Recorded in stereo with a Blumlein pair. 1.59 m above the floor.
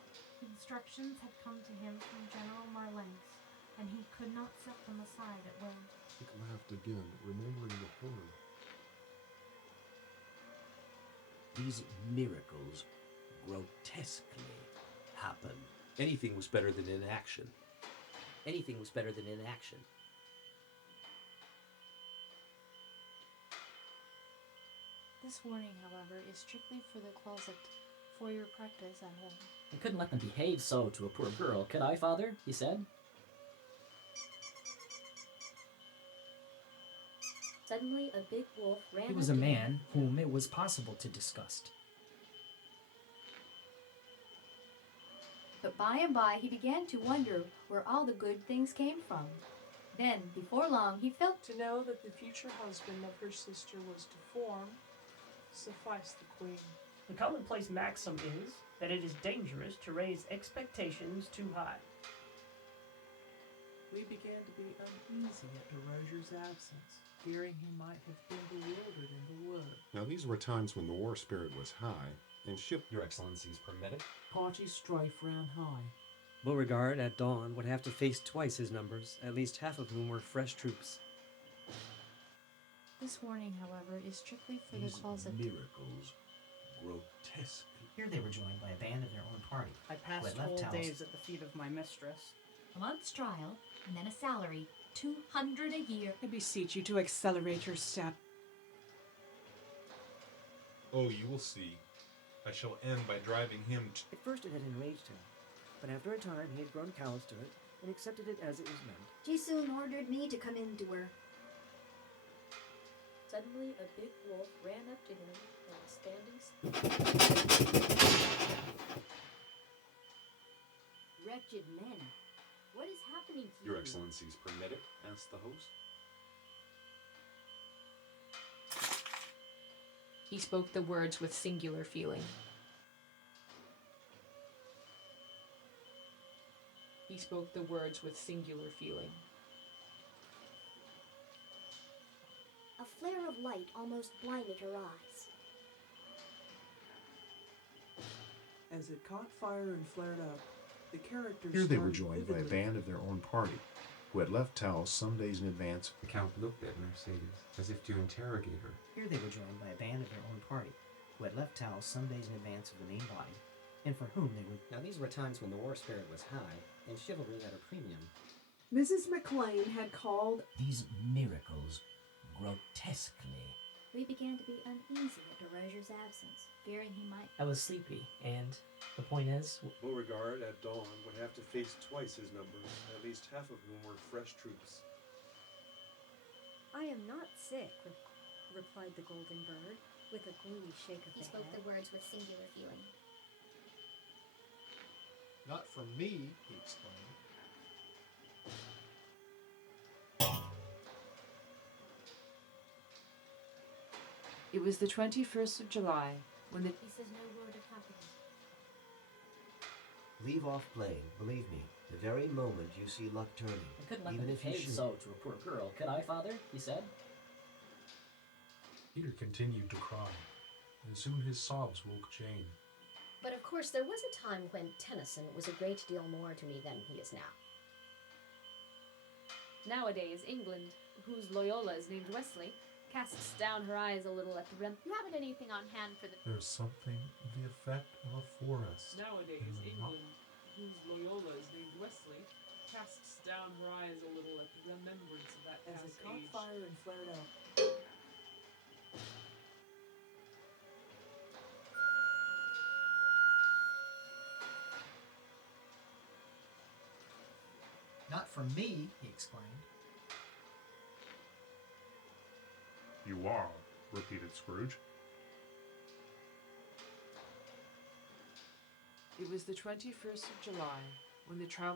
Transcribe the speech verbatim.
Instructions had come to him from General Marlanx, and he could not set them aside at will. Dick laughed again, remembering the horror. These miracles grotesquely happen. Anything was better than inaction. Anything was better than inaction. This warning, however, is strictly for the closet, for your practice at home. I couldn't let them behave so to a poor girl, could I, Father? He said. Suddenly, a big wolf ran. He was a man whom it was possible to disgust. But by and by, he began to wonder where all the good things came from. Then, before long, he felt to know that the future husband of her sister was deformed. Suffice the queen. The commonplace maxim is that it is dangerous to raise expectations too high. We began to be uneasy at De Roger's absence, fearing he might have been bewildered in the wood. Now these were times when the war spirit was high, and ship Your Excellencies permitted. Party strife ran high. Beauregard at dawn would have to face twice his numbers, at least half of whom were fresh troops. This warning, however, is strictly for These the closet. Miracles, grotesquely. Here they were joined by a band of their own party. I passed whole days at the feet of my mistress. A month's trial, and then a salary, two hundred a year. I beseech you to accelerate your step. Oh, you will see. I shall end by driving him to... At first it had enraged him, but after a time he had grown callous to it, and accepted it as it was meant. She soon ordered me to come in to her. Suddenly a big wolf ran up to him and was standing still. Wretched men, what is happening to you? Your Excellencies permit it? Asked the host. He spoke the words with singular feeling. He spoke the words with singular feeling. A flare of light almost blinded her eyes. As it caught fire and flared up, the characters... Here they were joined vividly. by a band of their own party, who had left Taos some days in advance. The Count looked at Mercedes, as if to interrogate her. Here they were joined by a band of their own party, who had left Taos some days in advance of the main body, and for whom they were... Now these were times when the war spirit was high, and chivalry was at a premium. Missus McLean had called... These miracles... grotesquely. We began to be uneasy at De Roger's absence, fearing he might... I was sleepy, and the point is... Beauregard at dawn would have to face twice his numbers, at least half of whom were fresh troops. I am not sick, re- replied the Golden Bird, with a gloomy shake of he the head. He spoke the words with singular feeling. Not from me, he exclaimed. It was the twenty-first of July, when the... He says no word of happiness. Leave off playing, believe me. The very moment you see luck turning. I couldn't let even them if behave should... so to a poor girl, could I, Father? He said. Peter continued to cry, and soon his sobs woke Jane. But of course there was a time when Tennyson was a great deal more to me than he is now. Nowadays, England, whose Loyola is named Wesley, casts down her eyes a little at the rim. You haven't anything on hand for the... There's something of the effect of a forest. Nowadays, England, whose Loyola is named Wesley, casts down her eyes a little at the remembrance of that past age. As it caught fire and flared up. Not from me, he exclaimed. You are, repeated Scrooge. It was the twenty-first of July, when the travel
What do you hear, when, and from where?
0.4 s a woman speaking: 25° right, 2 m
6.2 s a man speaking: 30° right, 0.6 m
11.5 s a man speaking: 25° left, 0.6 m
16.0 s a man speaking: 45° left, 0.6 m
18.4 s a man speaking: straight ahead, 0.7 m
25.2 s a woman speaking: 5° right, 1.0 m
29.7 s a man speaking: 40° right, 0.6 m
34.1 s a squeak: 10° right, 1.7 m
37.7 s a woman speaking: 45° right, 1.0 m
39.1 s a man speaking: 45° left, 0.8 m
45.6 s a woman speaking: 55° left, 0.7 m
51.4 s a woman speaking: straight ahead, 1.4 m
57.1 s a man speaking: 25° right, 1.9 m
63.9 s a woman speaking: 60° left, 0.6 m
69.9 s a man speaking: 25° right, 0.6 m
72.9 s a man speaking: 20° right, 1.7 m
74.3 s a woman speaking: 55° left, 0.6 m
76.4 s a man speaking: 25° left, 0.5 m
83.0 s a woman speaking: 25° right, 0.7 m
84.7 s a man speaking: 35° right, 0.8 m
88.0 s a man speaking: 25° right, 1.9 m
89.9 s a man speaking: 20° left, 1.0 m
92.8 s a woman speaking: 30° left, 1.6 m
96.2 s a woman speaking: straight ahead, 0.8 m
100.9 s a man speaking: 55° right, 1.1 m
104.1 s a man speaking: 30° right, 0.5 m
109.2 s a woman speaking: 5° left, 1.3 m
113.3 s a woman speaking: 20° left, 1.3 m
116.6 s breathing: 45° left, 1.1 m
118.0 s an explosion: 35° right, 0.7 m
121.2 s a man speaking: 40° right, 0.8 m
123.6 s a man speaking: 20° right, 1.4 m
128.7 s crumpling: 45° right, 1.3 m
130.3 s a woman speaking: 15° left, 1.0 m
137.1 s a woman speaking: 25° right, 1.2 m
142.8 s a woman speaking: 20° right, 1.4 m
148.7 s a woman speaking: 10° right, 1.5 m
151.5 s a man speaking: 35° left, 0.9 m
156.0 s a man speaking: 30° right, 1.7 m
159.0 s a man speaking: 55° left, 0.9 m
164.7 s a man speaking: 35° left, 1.0 m
168.7 s a woman speaking: 30° left, 0.7 m
170.6 s a man speaking: 20° right, 1.9 m
173.9 s a woman speaking: 45° right, 0.9 m
177.4 s a man speaking: 45° right, 1.2 m
179.8 s a man speaking: 10° right, 1.4 m
186.7 s a woman speaking: 5° right, 0.8 m
191.2 s a woman speaking: 60° right, 0.8 m
195.4 s a man speaking: 45° left, 1.1 m
200.2 s a clunk: 10° right, 0.9 m
204.5 s a woman speaking: 40° right, 0.8 m
206.8 s a woman speaking: 50° right, 1.2 m
210.2 s a man speaking: 25° right, 1.7 m
213.8 s a man speaking: 20° right, 1.1 m
218.9 s a man speaking: 15° right, 1.9 m
223.2 s a woman speaking: 45° left, 1.1 m
229.7 s a woman speaking: 40° right, 0.7 m
234.8 s a woman speaking: 5° left, 0.8 m
236.2 s a man speaking: 25° right, 1.8 m
238.9 s a woman speaking: 55° right, 0.8 m
245.7 s a woman speaking: 10° right, 1.6 m
247.6 s a cowbell: 50° right, 0.6 m
251.7 s a flute: 30° right, 1.0 m
258.1 s a man speaking: 25° right, 2 m
263.1 s a man speaking: 45° left, 0.9 m
269.2 s a woman speaking: 10° left, 1.0 m